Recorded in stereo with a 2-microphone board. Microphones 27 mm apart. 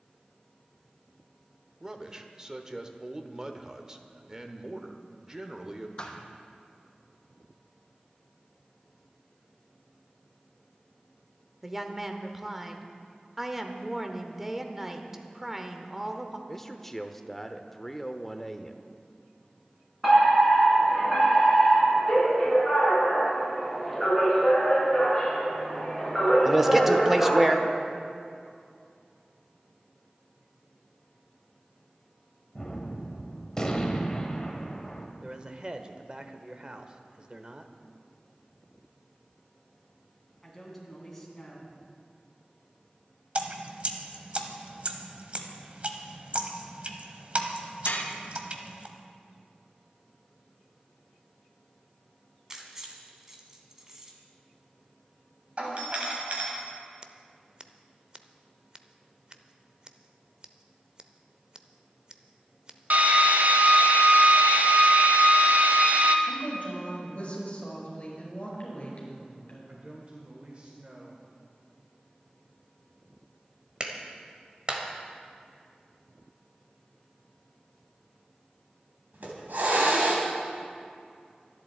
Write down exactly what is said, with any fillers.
Rubbish, such as old mud huts and mortar, generally The young man replied, I am warned him day and night, crying all the while. Mister Chills died at three oh one a m And let's get to the place where there is a hedge at the back of your house, is there not? I don't in the least know. Uncle John whistled softly and walked away to the window. I don't in the least know.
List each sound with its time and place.
1.8 s a man speaking: 20° right (ahead or behind), 1.0 m
6.0 s a thud: 30° left (ahead or behind), 1.8 m
11.6 s a woman speaking: 10° right (ahead or behind), 1.0 m
16.5 s a man speaking: 10° left (ahead or behind), 0.8 m
20.0 s a fire alarm: centre (ahead or behind), 7 m
26.4 s a man speaking: 10° right (ahead or behind), 1.0 m
32.5 s a gunshot: 20° left (ahead or behind), 1.7 m
35.2 s a man speaking: 30° right (ahead or behind), 1.0 m
40.4 s a man speaking: 10° left (ahead or behind), 3.5 m
43.4 s dripping: 40° right (ahead or behind), 1.3 m
47.9 s dishes clattering: 65° left (ahead or behind), 1.7 m
52.5 s keys jangling: 20° right (ahead or behind), 2 m
55.6 s a doorbell: 45° right (ahead or behind), 3 m
57.0 s scissors: 30° right (ahead or behind), 0.8 m
62.9 s a drill: 60° right (ahead or behind), 1.1 m
66.3 s a woman speaking: 40° left (ahead or behind), 5.5 m
69.7 s a man speaking: 40° right (ahead or behind), 1.7 m
73.8 s a clap: 30° right (ahead or behind), 1.7 m
79.1 s a hiss: 70° right (ahead or behind), 3 m